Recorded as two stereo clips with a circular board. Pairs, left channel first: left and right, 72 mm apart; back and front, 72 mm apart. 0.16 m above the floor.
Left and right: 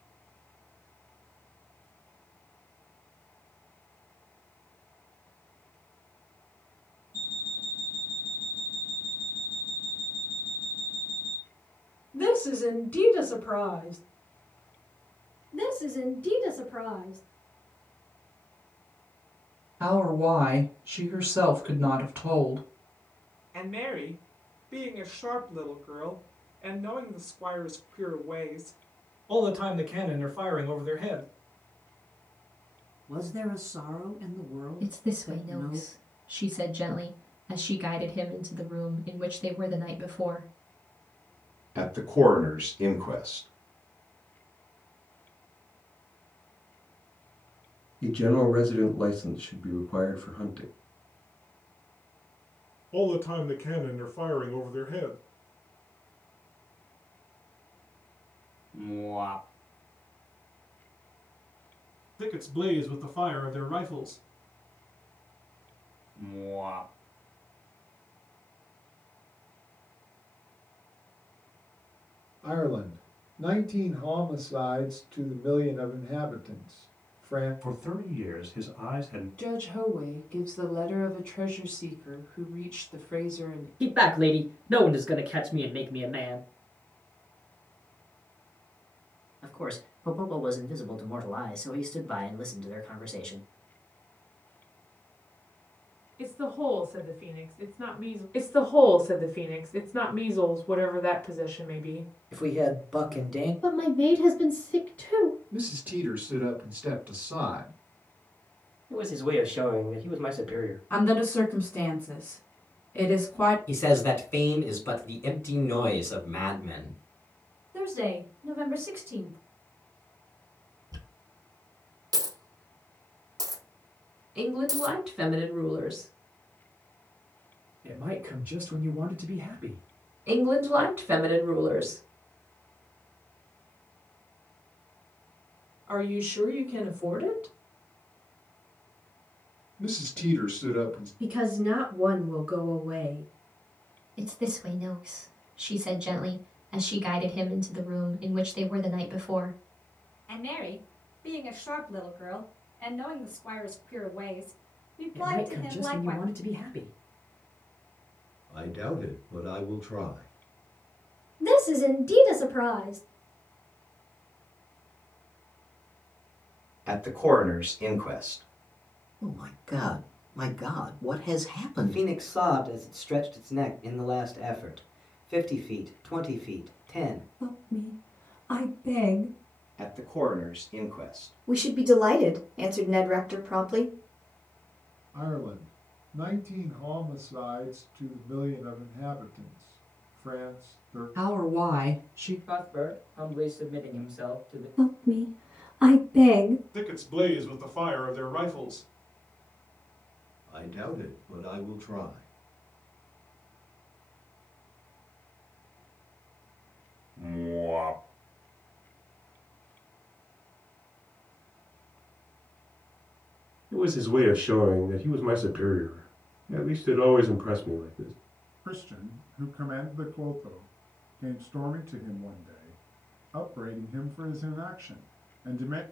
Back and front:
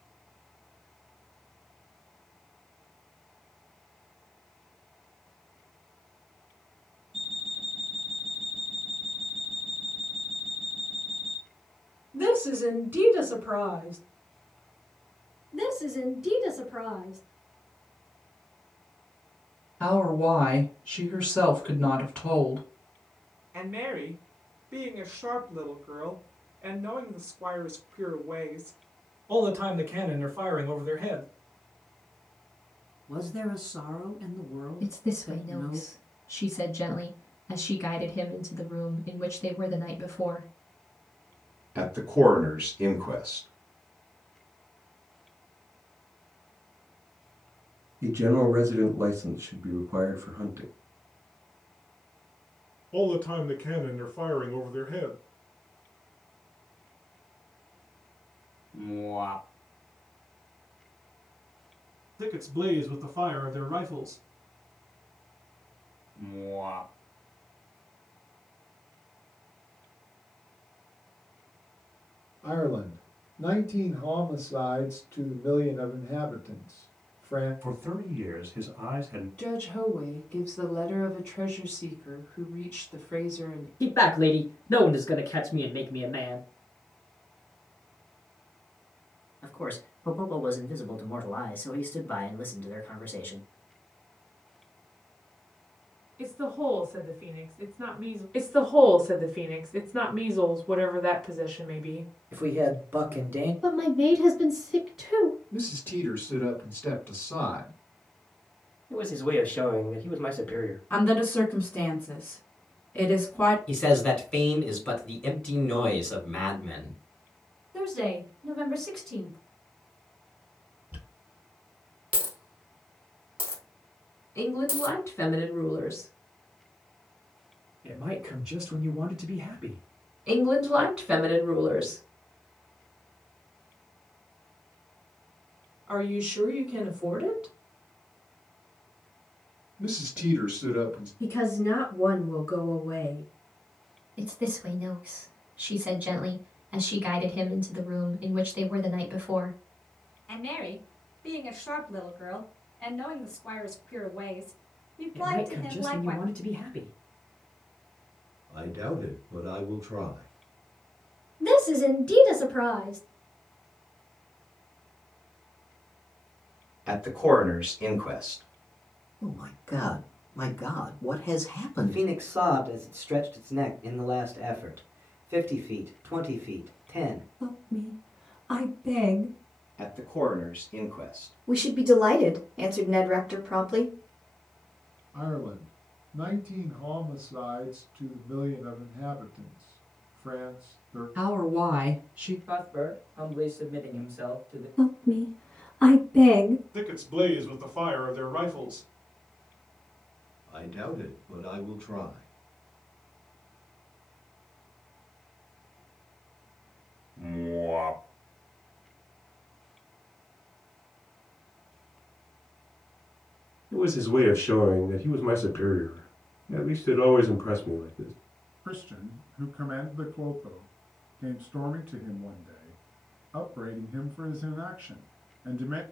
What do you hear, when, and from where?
7.1 s an alarm clock: 85° left, 1.0 m
12.1 s a woman speaking: 35° left, 1.2 m
15.5 s a woman speaking: 75° left, 1.3 m
19.8 s a woman speaking: 120° right, 1.6 m
23.5 s a woman speaking: 5° left, 1.0 m
29.3 s a man speaking: 15° right, 1.4 m
33.1 s a woman speaking: 80° right, 2.0 m
34.8 s a woman speaking: 160° right, 2.0 m
41.8 s a man speaking: 45° right, 1.5 m
48.0 s a man speaking: 20° left, 1.9 m
52.9 s a man speaking: 120° left, 1.7 m
58.7 s a man speaking: 160° left, 1.5 m
62.2 s a man speaking: 5° left, 1.5 m
66.2 s a man speaking: 155° right, 1.9 m
72.4 s a man speaking: 175° left, 1.3 m
77.6 s a man speaking: 15° right, 1.7 m
79.4 s a woman speaking: 145° left, 1.3 m
83.8 s a man speaking: 150° right, 1.8 m
89.4 s a man speaking: 155° left, 1.1 m
96.2 s a woman speaking: 45° right, 1.6 m
98.3 s a woman speaking: 110° left, 1.5 m
102.3 s a man speaking: straight ahead, 1.1 m
103.6 s a woman speaking: 80° left, 1.7 m
105.5 s a man speaking: 140° right, 1.4 m
108.9 s a man speaking: 145° right, 1.2 m
110.9 s a woman speaking: 135° left, 1.9 m
113.7 s a man speaking: 120° left, 1.5 m
117.7 s a woman speaking: 100° right, 1.4 m
120.9 s a dropped coin: 65° right, 1.2 m
124.3 s a woman speaking: 170° right, 2.0 m
127.8 s a man speaking: 70° right, 1.1 m
130.3 s a woman speaking: 70° right, 1.8 m
135.9 s a woman speaking: 60° right, 1.4 m
139.8 s a man speaking: 45° left, 1.7 m
141.2 s a woman speaking: 155° right, 1.9 m
144.2 s a woman speaking: 30° right, 1.5 m
150.3 s a woman speaking: 120° left, 1.2 m
155.1 s a man speaking: 115° left, 1.7 m
158.5 s a man speaking: 5° left, 1.3 m
161.4 s a woman speaking: 110° left, 1.4 m
166.9 s a man speaking: 60° right, 1.7 m
169.2 s a man speaking: 175° left, 1.2 m
171.8 s a man speaking: straight ahead, 1.2 m
177.4 s a woman speaking: 80° left, 1.2 m
179.8 s a man speaking: 165° left, 1.0 m
181.5 s a woman speaking: 50° right, 1.4 m
185.1 s a man speaking: 70° right, 2 m
191.2 s a woman speaking: 60° right, 1.8 m
192.5 s a man speaking: 20° right, 1.3 m
194.8 s a woman speaking: 140° right, 1.1 m
196.7 s a man speaking: 30° left, 1.4 m
200.5 s a man speaking: 120° left, 1.4 m
207.2 s a man speaking: 75° right, 1.4 m
213.7 s a man speaking: 155° right, 1.9 m
218.7 s a man speaking: 70° right, 2 m